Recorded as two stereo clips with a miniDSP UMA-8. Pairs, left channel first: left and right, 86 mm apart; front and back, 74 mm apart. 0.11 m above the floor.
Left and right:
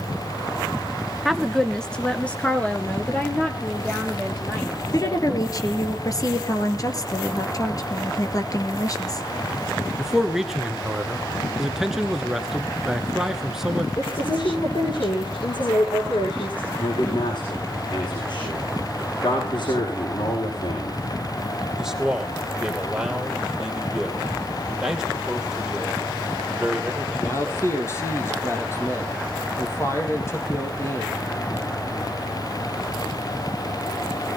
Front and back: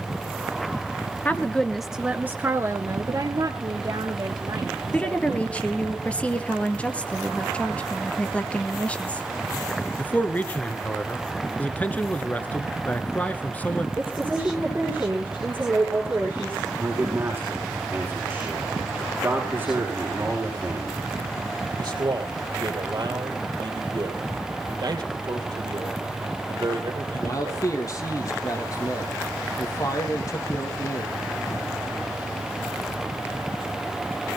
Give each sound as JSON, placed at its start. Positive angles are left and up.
{"t": 1.2, "sound": "a woman speaking", "azimuth_deg": 5, "distance_m": 1.1}
{"t": 4.9, "sound": "a woman speaking", "azimuth_deg": 70, "distance_m": 2.5}
{"t": 10.0, "sound": "a man speaking", "azimuth_deg": -10, "distance_m": 1.3}
{"t": 14.0, "sound": "a woman speaking", "azimuth_deg": 115, "distance_m": 7.0}
{"t": 16.8, "sound": "a man speaking", "azimuth_deg": 115, "distance_m": 7.5}
{"t": 21.8, "sound": "a man speaking", "azimuth_deg": -170, "distance_m": 3.5}
{"t": 27.2, "sound": "a man speaking", "azimuth_deg": 35, "distance_m": 3.5}